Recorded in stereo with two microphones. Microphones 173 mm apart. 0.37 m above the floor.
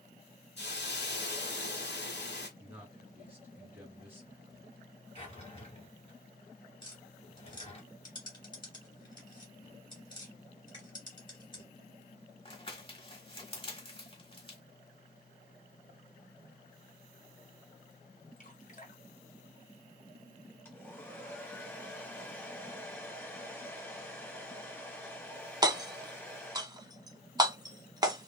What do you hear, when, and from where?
0.6 s a hiss: 80° left, 0.8 m
2.6 s a man speaking: 15° right (ahead or behind), 2.0 m
5.2 s a drawer: 35° left (ahead or behind), 1.6 m
6.8 s tapping: 30° left (ahead or behind), 1.6 m
12.4 s crumpling: 30° left (ahead or behind), 1.3 m
18.4 s dripping: 50° left (ahead or behind), 1.0 m
20.6 s a hair dryer: 15° left (ahead or behind), 1.6 m
25.6 s hammering: 25° right (ahead or behind), 0.5 m